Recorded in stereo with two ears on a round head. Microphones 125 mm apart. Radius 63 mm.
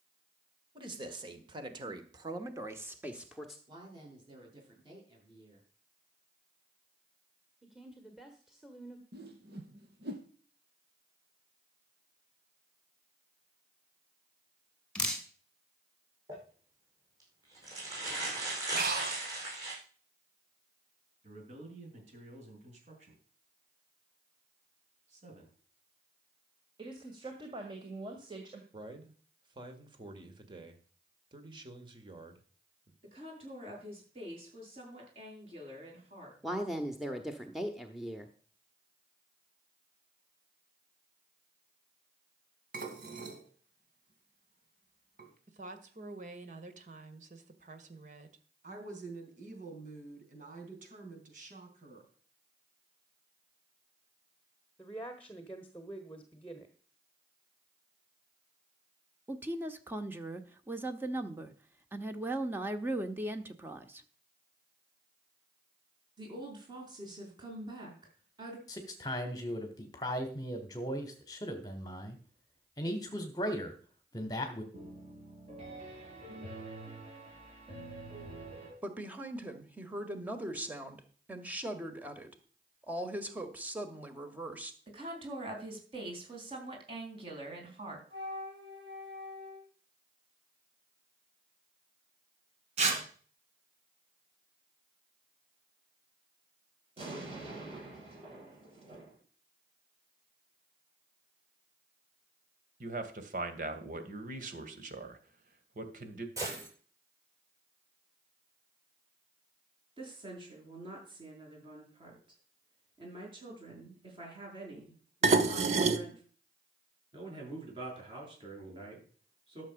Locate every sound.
0.8 s a man speaking: 35° right (ahead or behind), 2.5 m; by 3.6 s centre (ahead or behind), 1.4 m
3.7 s a woman speaking: 35° right (ahead or behind), 8.5 m
7.6 s a woman speaking: 5° right (ahead or behind), 1.7 m
9.1 s a whoosh: 85° right, 2.5 m
14.9 s dripping: 5° left (ahead or behind), 2 m
16.3 s crumpling: 25° right (ahead or behind), 7 m
18.8 s breathing: 75° right (ahead or behind), 1.8 m
21.2 s a man speaking: 55° right (ahead or behind), 5 m
26.8 s a woman speaking: 35° right (ahead or behind), 2 m
28.7 s a man speaking: 35° right (ahead or behind), 2 m
33.0 s a woman speaking: 45° right (ahead or behind), 9 m
36.4 s a woman speaking: centre (ahead or behind), 1.0 m
42.7 s dishes clattering: 70° right (ahead or behind), 3 m
45.5 s a woman speaking: 55° right (ahead or behind), 1.9 m
48.6 s a woman speaking: 60° right (ahead or behind), 4 m
54.8 s a woman speaking: 10° left (ahead or behind), 1.3 m
59.3 s a woman speaking: 15° right (ahead or behind), 1.1 m
66.2 s a woman speaking: 30° right (ahead or behind), 4.5 m
68.7 s a man speaking: 25° left (ahead or behind), 1.4 m
74.7 s a piano: 45° right (ahead or behind), 6.5 m
78.8 s a woman speaking: 10° right (ahead or behind), 1.7 m
84.9 s a woman speaking: 40° right (ahead or behind), 4 m
88.1 s a flute: 35° right (ahead or behind), 5 m
92.8 s tearing paper: 50° right (ahead or behind), 3.5 m
97.0 s an explosion: 40° right (ahead or behind), 10 m
102.8 s a man speaking: 60° right (ahead or behind), 2 m
106.4 s a gunshot: 25° right (ahead or behind), 9 m
110.0 s a woman speaking: 35° right (ahead or behind), 7 m
115.2 s dishes clattering: 50° right (ahead or behind), 1.1 m
117.1 s a man speaking: 35° right (ahead or behind), 7.5 m